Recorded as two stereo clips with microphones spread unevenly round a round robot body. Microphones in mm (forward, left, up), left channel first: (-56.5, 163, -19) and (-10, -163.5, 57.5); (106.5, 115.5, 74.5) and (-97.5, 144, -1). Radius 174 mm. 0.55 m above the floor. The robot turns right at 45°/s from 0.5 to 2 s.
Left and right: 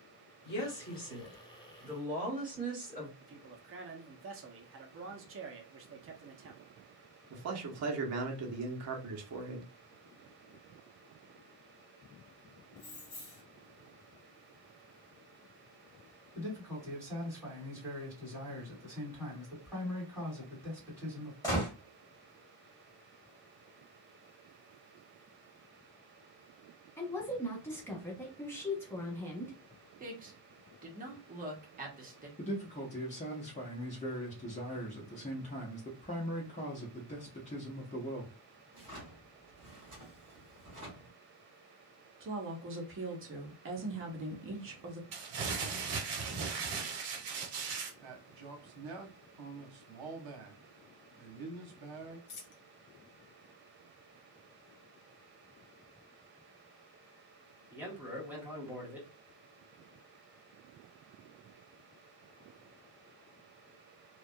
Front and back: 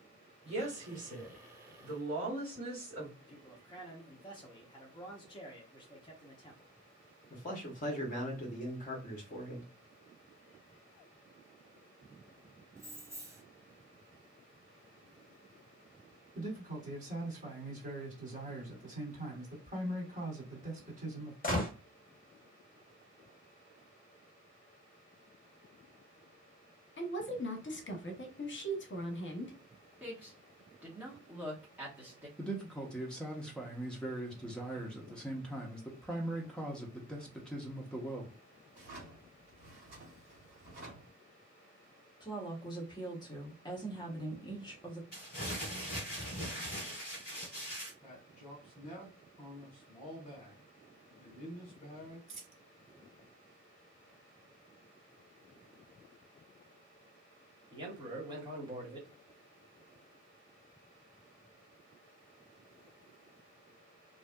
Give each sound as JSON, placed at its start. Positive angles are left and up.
{"t": 0.5, "sound": "a woman speaking", "azimuth_deg": 140, "distance_m": 1.8}
{"t": 3.2, "sound": "a man speaking", "azimuth_deg": -100, "distance_m": 0.6}
{"t": 7.3, "sound": "a man speaking", "azimuth_deg": -65, "distance_m": 0.7}
{"t": 12.8, "sound": "keys jangling", "azimuth_deg": 110, "distance_m": 1.2}
{"t": 16.4, "sound": "a man speaking", "azimuth_deg": -170, "distance_m": 2.0}
{"t": 21.4, "sound": "a gunshot", "azimuth_deg": 45, "distance_m": 1.0}
{"t": 27.0, "sound": "a woman speaking", "azimuth_deg": 30, "distance_m": 0.9}
{"t": 30.0, "sound": "a man speaking", "azimuth_deg": -150, "distance_m": 1.0}
{"t": 32.4, "sound": "a man speaking", "azimuth_deg": 110, "distance_m": 0.7}
{"t": 38.7, "sound": "a drawer", "azimuth_deg": -160, "distance_m": 1.6}
{"t": 42.2, "sound": "a woman speaking", "azimuth_deg": -100, "distance_m": 0.8}
{"t": 45.1, "sound": "crumpling", "azimuth_deg": -60, "distance_m": 0.7}
{"t": 48.0, "sound": "a man speaking", "azimuth_deg": -80, "distance_m": 0.9}
{"t": 52.3, "sound": "a dropped coin", "azimuth_deg": 135, "distance_m": 1.0}
{"t": 57.7, "sound": "a man speaking", "azimuth_deg": 180, "distance_m": 1.1}